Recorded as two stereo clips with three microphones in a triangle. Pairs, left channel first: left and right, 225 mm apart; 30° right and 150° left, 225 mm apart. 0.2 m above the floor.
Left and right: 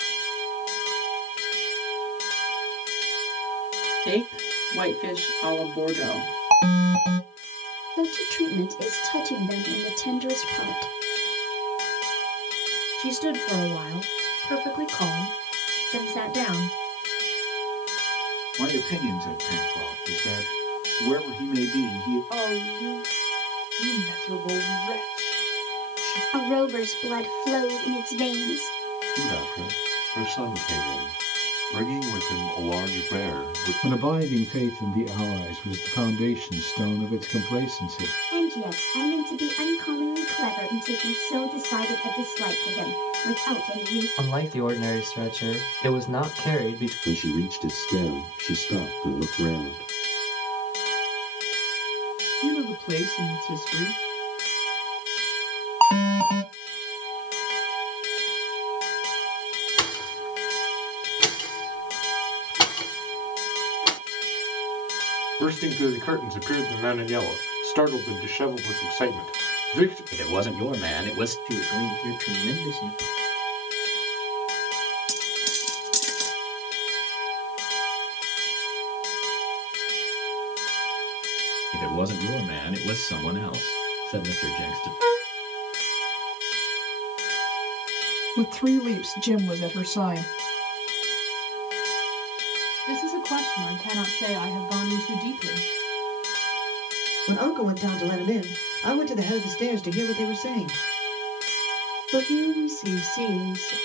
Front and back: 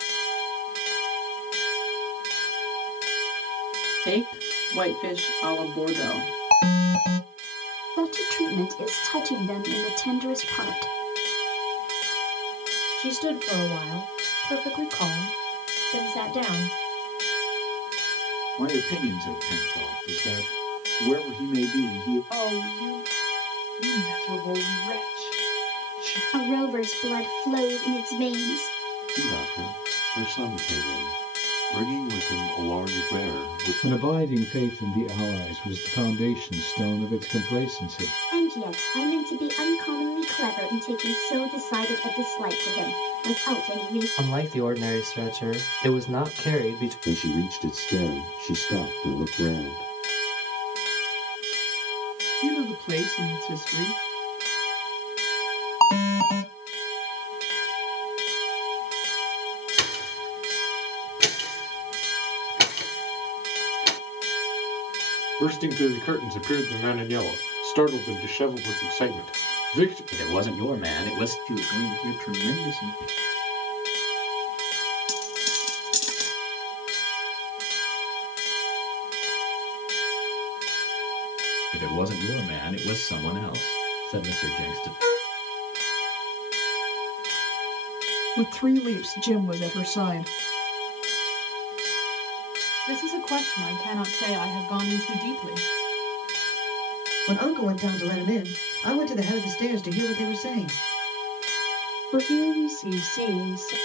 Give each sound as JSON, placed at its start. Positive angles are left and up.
{"t": 4.0, "sound": "a woman speaking", "azimuth_deg": -105, "distance_m": 1.6}
{"t": 6.5, "sound": "an alarm", "azimuth_deg": -45, "distance_m": 1.9}
{"t": 8.0, "sound": "a woman speaking", "azimuth_deg": -115, "distance_m": 1.7}
{"t": 13.0, "sound": "a woman speaking", "azimuth_deg": -75, "distance_m": 1.9}
{"t": 18.6, "sound": "a man speaking", "azimuth_deg": -20, "distance_m": 1.1}
{"t": 22.3, "sound": "a woman speaking", "azimuth_deg": -135, "distance_m": 1.0}
{"t": 26.3, "sound": "a woman speaking", "azimuth_deg": 10, "distance_m": 1.2}
{"t": 29.2, "sound": "a man speaking", "azimuth_deg": 0, "distance_m": 1.1}
{"t": 33.8, "sound": "a man speaking", "azimuth_deg": -175, "distance_m": 1.5}
{"t": 38.3, "sound": "a woman speaking", "azimuth_deg": -95, "distance_m": 1.6}
{"t": 44.2, "sound": "a man speaking", "azimuth_deg": 110, "distance_m": 1.0}
{"t": 47.0, "sound": "a man speaking", "azimuth_deg": -35, "distance_m": 2.0}
{"t": 52.4, "sound": "a woman speaking", "azimuth_deg": -135, "distance_m": 1.5}
{"t": 55.8, "sound": "an alarm", "azimuth_deg": 25, "distance_m": 1.1}
{"t": 59.8, "sound": "a pop", "azimuth_deg": 150, "distance_m": 0.7}
{"t": 65.4, "sound": "a man speaking", "azimuth_deg": -25, "distance_m": 1.3}
{"t": 70.1, "sound": "a man speaking", "azimuth_deg": -5, "distance_m": 1.4}
{"t": 71.5, "sound": "a man speaking", "azimuth_deg": -100, "distance_m": 1.7}
{"t": 73.0, "sound": "whispering", "azimuth_deg": -110, "distance_m": 1.8}
{"t": 75.1, "sound": "a dropped coin", "azimuth_deg": -55, "distance_m": 1.7}
{"t": 81.7, "sound": "a man speaking", "azimuth_deg": -55, "distance_m": 2.0}
{"t": 85.0, "sound": "a flute", "azimuth_deg": -15, "distance_m": 0.8}
{"t": 88.4, "sound": "a woman speaking", "azimuth_deg": 0, "distance_m": 1.7}
{"t": 92.9, "sound": "a woman speaking", "azimuth_deg": -80, "distance_m": 1.1}
{"t": 97.3, "sound": "a man speaking", "azimuth_deg": -50, "distance_m": 1.9}
{"t": 102.1, "sound": "a woman speaking", "azimuth_deg": -70, "distance_m": 1.8}